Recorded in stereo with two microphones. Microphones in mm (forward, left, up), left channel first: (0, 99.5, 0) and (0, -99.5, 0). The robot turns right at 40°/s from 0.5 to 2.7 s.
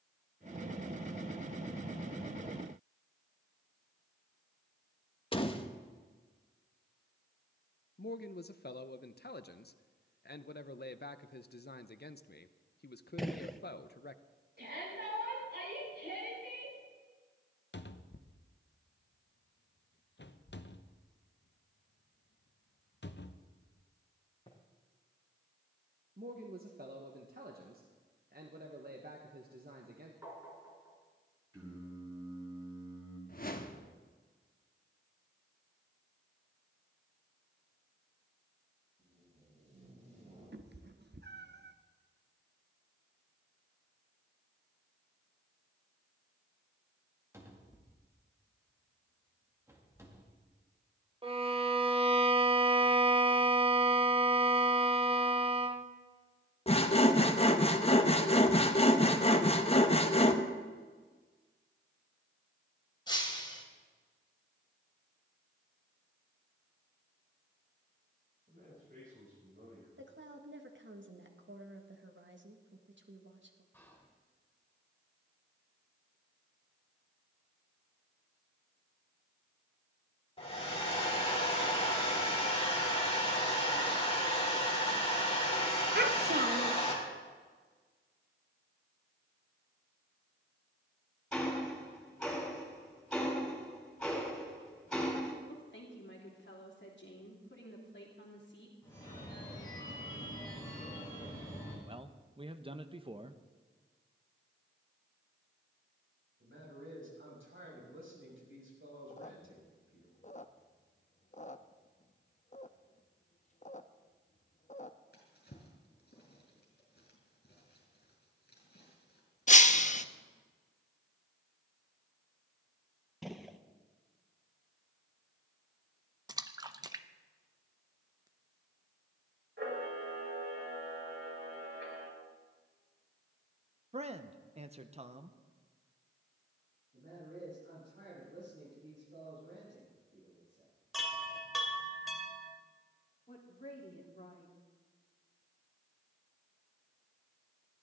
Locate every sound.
5.3 s a door slam: 25° left (ahead or behind), 1.0 m
8.0 s a man speaking: 55° left (ahead or behind), 0.6 m
13.2 s a gunshot: centre (ahead or behind), 0.6 m
14.6 s a shout: 55° right (ahead or behind), 8.5 m
17.7 s a cupboard door: 60° left (ahead or behind), 0.7 m
24.5 s footsteps: 25° left (ahead or behind), 3.5 m
26.2 s a man speaking: 50° right (ahead or behind), 1.2 m
30.2 s tapping: 15° right (ahead or behind), 3.5 m
31.5 s singing: 20° right (ahead or behind), 6 m
33.3 s a whoosh: 45° left (ahead or behind), 1.0 m
39.0 s tape being pulled: 35° right (ahead or behind), 7 m
40.5 s a cat meowing: 60° right (ahead or behind), 0.9 m
47.3 s a cupboard door: 15° right (ahead or behind), 2 m
51.2 s a violin: 30° right (ahead or behind), 0.8 m
56.7 s sawing: 30° left (ahead or behind), 1.0 m
63.1 s breaking glass: 20° left (ahead or behind), 2.5 m
68.5 s a man speaking: 50° right (ahead or behind), 7 m
70.0 s a woman speaking: 70° right (ahead or behind), 1.8 m
73.7 s whispering: 10° left (ahead or behind), 3.5 m
80.4 s a hair dryer: 30° left (ahead or behind), 3.5 m
86.0 s a child speaking: 55° right (ahead or behind), 0.8 m
91.3 s ticking: 5° left (ahead or behind), 4 m
95.5 s a woman speaking: 65° left (ahead or behind), 2.5 m
98.8 s a phone ringing: 15° left (ahead or behind), 8 m
101.8 s a man speaking: 25° right (ahead or behind), 0.8 m
106.4 s a man speaking: 80° right, 6 m
109.1 s a squeak: 35° left (ahead or behind), 0.6 m
115.1 s a drawer: 50° left (ahead or behind), 5 m
119.5 s breaking glass: 40° left (ahead or behind), 0.6 m
123.2 s a gunshot: centre (ahead or behind), 0.9 m
126.3 s a splash: 20° right (ahead or behind), 0.6 m
129.6 s a camera shutter: 65° right (ahead or behind), 5 m
133.9 s a man speaking: 30° right (ahead or behind), 0.8 m
136.9 s a man speaking: 70° right (ahead or behind), 9 m
140.9 s a chime: centre (ahead or behind), 2 m
143.3 s a woman speaking: 35° left (ahead or behind), 3.5 m